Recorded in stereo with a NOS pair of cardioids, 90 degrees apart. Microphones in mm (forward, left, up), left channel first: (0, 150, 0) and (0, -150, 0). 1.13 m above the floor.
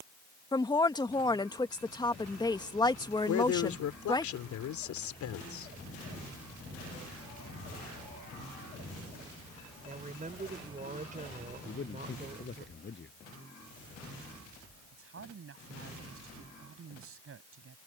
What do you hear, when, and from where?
0.5 s a woman speaking: 15° left
3.3 s a man speaking: 70° left
9.8 s a woman speaking: 25° right
11.7 s a man speaking: 35° left
14.9 s a woman speaking: 45° right